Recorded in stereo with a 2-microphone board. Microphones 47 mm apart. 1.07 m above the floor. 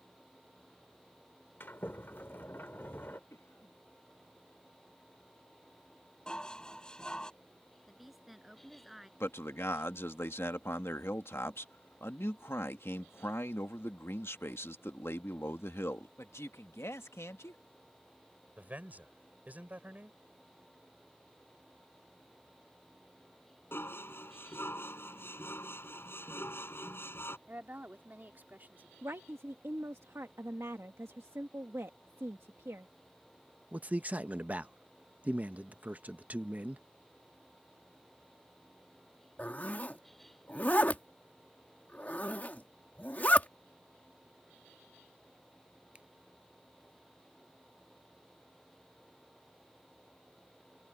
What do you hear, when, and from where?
1.6 s a sliding door: 50° left (ahead or behind)
3.3 s a cough: 80° left
6.3 s dishes clattering: 15° left (ahead or behind)
7.9 s a woman speaking: centre (ahead or behind)
9.2 s a man speaking: 60° left (ahead or behind)
16.2 s a man speaking: 75° left (ahead or behind)
18.6 s a man speaking: 35° right (ahead or behind)
23.7 s dishes clattering: 55° left (ahead or behind)
27.5 s a woman speaking: 45° right (ahead or behind)
29.0 s a woman speaking: 75° right (ahead or behind)
33.7 s a man speaking: 35° right (ahead or behind)
39.4 s a zipper: 40° left (ahead or behind)
46.0 s a finger snap: 25° right (ahead or behind)